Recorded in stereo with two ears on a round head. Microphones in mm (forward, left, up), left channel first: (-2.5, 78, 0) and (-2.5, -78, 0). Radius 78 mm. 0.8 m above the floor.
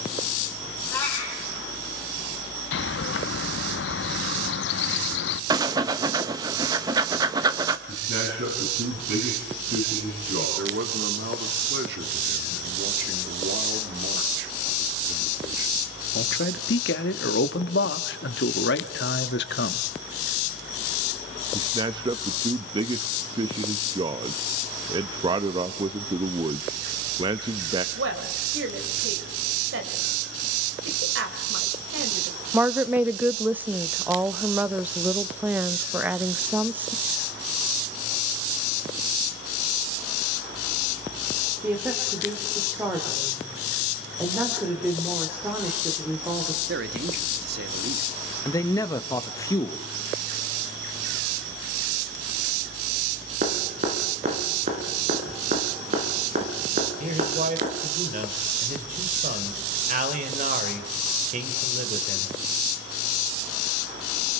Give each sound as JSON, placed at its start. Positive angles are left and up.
{"t": 0.9, "sound": "a cat meowing", "side_deg": 10, "distance_m": 6.5}
{"t": 2.7, "sound": "a bird", "side_deg": 70, "distance_m": 0.6}
{"t": 5.5, "sound": "breathing", "side_deg": -20, "distance_m": 0.8}
{"t": 7.9, "sound": "a man speaking", "side_deg": -65, "distance_m": 7.0}
{"t": 10.6, "sound": "a man speaking", "side_deg": -65, "distance_m": 2.5}
{"t": 16.1, "sound": "a man speaking", "side_deg": 70, "distance_m": 1.3}
{"t": 21.5, "sound": "a man speaking", "side_deg": -25, "distance_m": 0.5}
{"t": 27.9, "sound": "a woman speaking", "side_deg": -75, "distance_m": 3.0}
{"t": 32.5, "sound": "a woman speaking", "side_deg": -10, "distance_m": 0.5}
{"t": 41.6, "sound": "a woman speaking", "side_deg": -10, "distance_m": 3.0}
{"t": 46.7, "sound": "a man speaking", "side_deg": -65, "distance_m": 1.3}
{"t": 48.5, "sound": "a man speaking", "side_deg": 20, "distance_m": 1.0}
{"t": 53.4, "sound": "dripping", "side_deg": -40, "distance_m": 3.0}
{"t": 57.0, "sound": "a man speaking", "side_deg": -45, "distance_m": 3.0}